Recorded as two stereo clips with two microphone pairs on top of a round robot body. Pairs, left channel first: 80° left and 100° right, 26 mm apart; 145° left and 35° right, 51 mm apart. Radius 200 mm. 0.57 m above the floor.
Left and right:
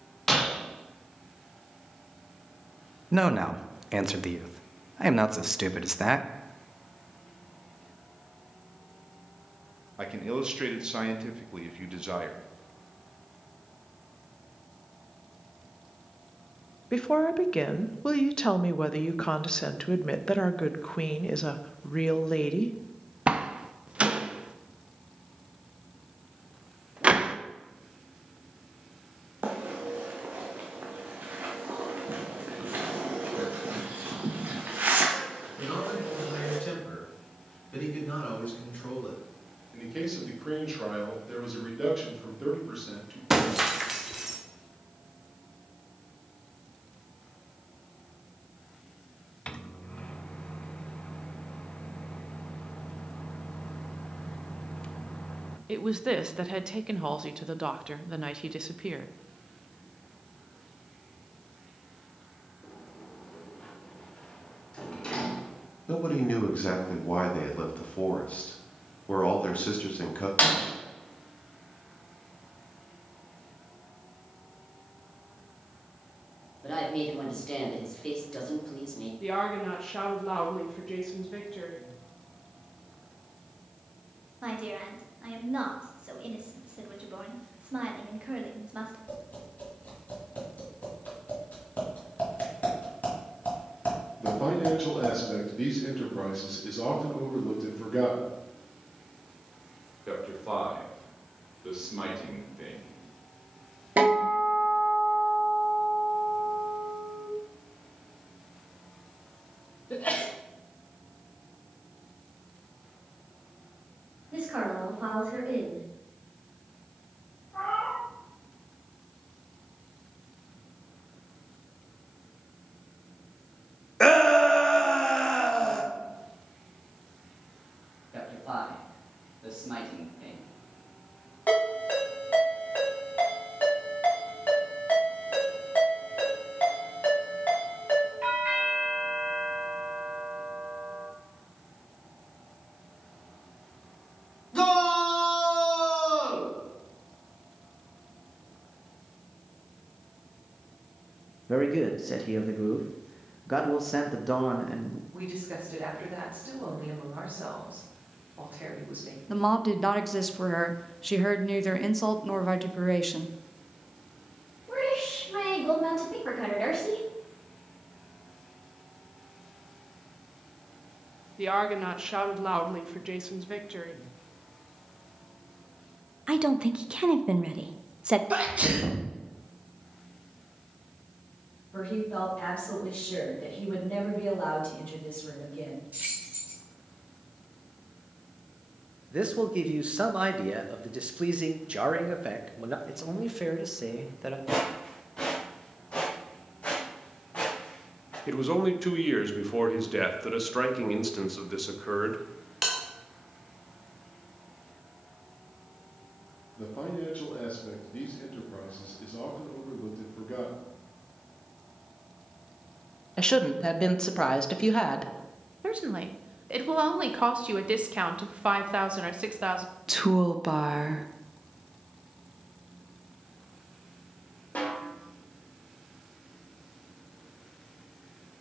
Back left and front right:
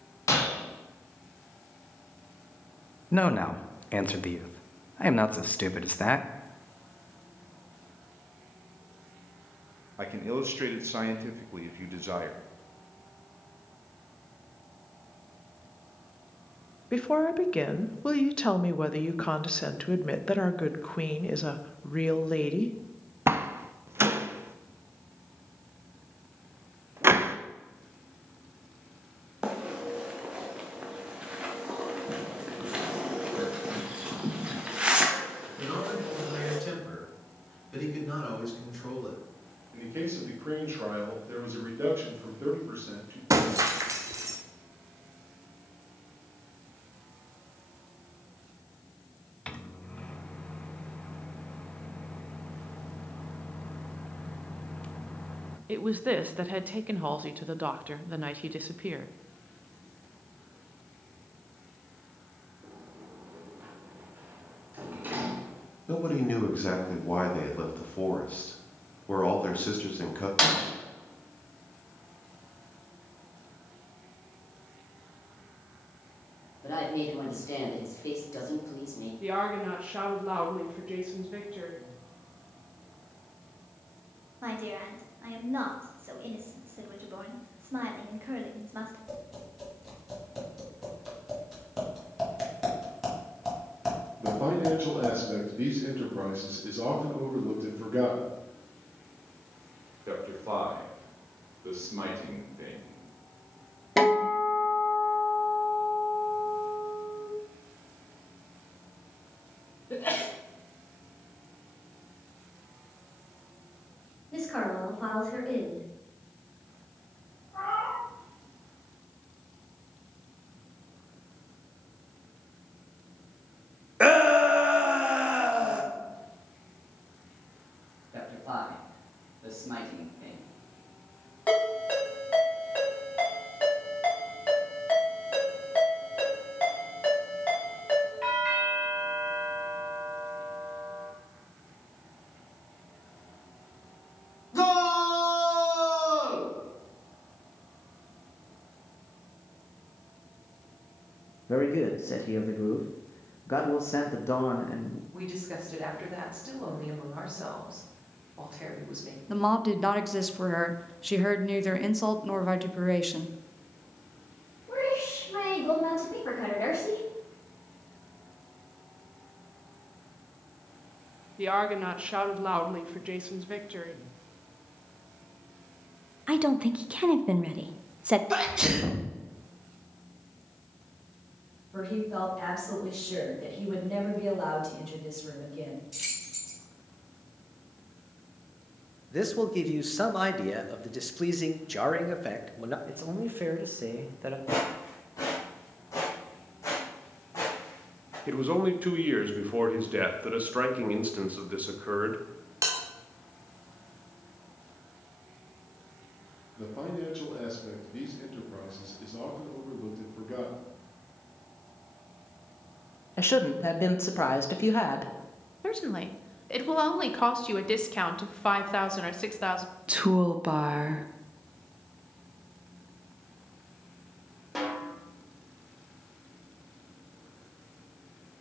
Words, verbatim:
"No, no," answered the youth. "I am not so stupid as that." "I can illustrate it scientifically if you desire." "Before I begin, will you tell me whether you condescend to admit that our good Queen is a real lady?" But he could not always control it. In the case of the Crane trial, there was a reduction from thirty percent to thirty percent. It was this that had taken Halsey to the doctor the night he disappeared. Nobody knew exactly why they had left the forest, where all their sisters and cousins. But I've made him understand that his face doesn't please me. The Argonaut shouted loudly for Jason's victory. "My dear aunt, I am not so innocent," said Winterbourne, smiling and curling his mustache. The financial aspect of these enterprises is often overlooked and forgotten. Chapter five. The Smiting Thing. Miss Carlyle files her in. Chapter five. The Smiting Thing. "Very good," said he of the groove. "God will send the dawn and..." We discussed it after that, still only among ourselves, while Terry was making... The mob did not exist for her. She heard neither insult nor vituperation. "Where's my gold-mounted paper cutter, Darcy?" The Argonaut shouted loudly for Jason's victory. "I don't think he can have been ready," said... For he felt absolutely sure that he would never be allowed to enter this room again. This will give you some idea of the displeasing, jarring effect when... It's only fair to say that... A... It was only two years before his death that a striking instance of this occurred. The financial aspect of these enterprises is often overlooked and forgotten. I shouldn't have been surprised if you had. Certainly. It will only cost you a discount of five thousand or six thousand. Toolbar.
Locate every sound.
0.3 s breaking glass: 165° left, 1.2 m
3.1 s a man speaking: 165° left, 0.7 m
10.0 s a man speaking: 35° right, 0.8 m
16.9 s a woman speaking: 80° left, 0.7 m
23.3 s a door slam: 50° right, 0.6 m
29.4 s a bird: 110° right, 0.6 m
35.6 s a man speaking: 55° left, 3.5 m
39.7 s a man speaking: 15° right, 2 m
43.3 s breaking glass: 20° right, 0.6 m
49.5 s a microwave: 80° left, 0.7 m
55.7 s a woman speaking: 35° right, 0.7 m
62.6 s a sliding door: 20° left, 0.5 m
65.9 s a man speaking: 85° left, 1.6 m
70.4 s breaking glass: 70° left, 3 m
76.6 s a woman speaking: 135° left, 2.5 m
79.2 s a woman speaking: 20° left, 1.1 m
84.4 s a woman speaking: 55° right, 1.7 m
89.1 s tapping: 55° left, 2.5 m
94.2 s a man speaking: 5° right, 1.8 m
100.1 s a man speaking: 25° right, 2.5 m
104.0 s a guitar: 130° right, 1.3 m
109.9 s a sneeze: 90° left, 1.5 m
114.3 s a woman speaking: 135° right, 2.5 m
117.5 s a cat meowing: 110° left, 1.6 m
124.0 s a shout: 25° left, 1.6 m
128.1 s a man speaking: 25° right, 3 m
131.5 s a ringtone: 80° left, 2.5 m
138.2 s a doorbell: 120° right, 3.5 m
144.5 s a shout: 135° left, 3.5 m
151.5 s a man speaking: 150° left, 0.8 m
155.1 s a woman speaking: 100° right, 2.5 m
159.3 s a woman speaking: 40° left, 0.7 m
164.7 s a woman speaking: 145° left, 2 m
171.4 s a woman speaking: 35° right, 0.8 m
176.3 s a woman speaking: 60° right, 0.7 m
178.3 s a sneeze: 100° right, 1.3 m
181.7 s a woman speaking: 50° left, 3.5 m
185.9 s keys jangling: 120° right, 3.5 m
189.1 s a man speaking: 120° right, 1.0 m
192.9 s a man speaking: 15° right, 1.0 m
194.5 s footsteps: 175° right, 0.8 m; by 198.2 s 115° left, 2.5 m
198.3 s a man speaking: 5° left, 1.1 m
202.6 s a bell: 25° right, 0.6 m
206.6 s a man speaking: 65° left, 1.3 m
213.2 s a woman speaking: 120° left, 0.9 m
215.6 s a woman speaking: 145° right, 0.8 m
219.9 s a woman speaking: 10° right, 0.7 m
224.6 s a snare drum: 50° left, 1.7 m